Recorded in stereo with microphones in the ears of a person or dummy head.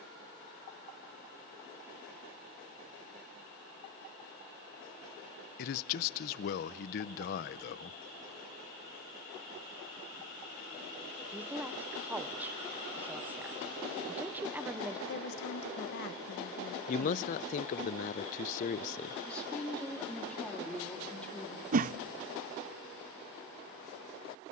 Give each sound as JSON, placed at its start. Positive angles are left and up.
{"t": 5.6, "sound": "a man speaking", "side_deg": 50, "distance_m": 0.8}
{"t": 11.3, "sound": "a woman speaking", "side_deg": -10, "distance_m": 0.9}
{"t": 15.1, "sound": "a woman speaking", "side_deg": 60, "distance_m": 1.4}
{"t": 16.9, "sound": "a man speaking", "side_deg": 40, "distance_m": 0.5}
{"t": 19.2, "sound": "a woman speaking", "side_deg": 10, "distance_m": 2.5}
{"t": 21.7, "sound": "a whoosh", "side_deg": -45, "distance_m": 0.5}